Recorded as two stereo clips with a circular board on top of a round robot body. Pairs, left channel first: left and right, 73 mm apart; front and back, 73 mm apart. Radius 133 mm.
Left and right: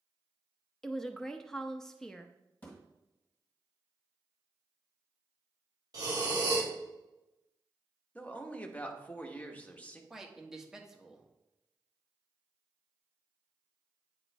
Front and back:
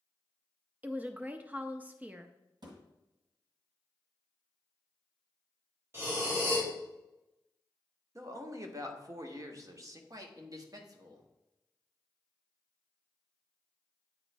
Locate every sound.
0.8 s a woman speaking: 165° left, 0.6 m
2.6 s a thud: 160° left, 1.8 m
5.9 s breathing: 125° right, 1.8 m
8.2 s a woman speaking: 155° left, 1.1 m
10.1 s a man speaking: 170° right, 1.3 m